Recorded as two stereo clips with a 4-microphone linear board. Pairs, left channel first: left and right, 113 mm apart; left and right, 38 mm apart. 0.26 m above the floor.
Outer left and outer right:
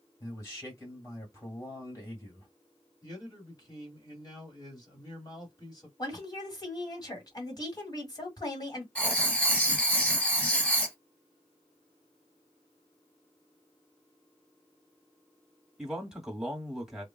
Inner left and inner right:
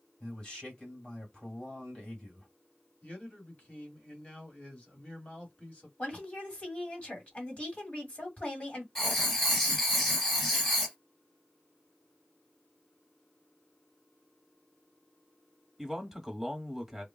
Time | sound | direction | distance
0.2 | a man speaking | 25° left (ahead or behind) | 1.8 m
3.0 | a man speaking | 35° left (ahead or behind) | 1.9 m
6.0 | a woman speaking | 35° left (ahead or behind) | 1.9 m
8.9 | writing | 10° left (ahead or behind) | 1.4 m
15.8 | a man speaking | 5° right (ahead or behind) | 1.3 m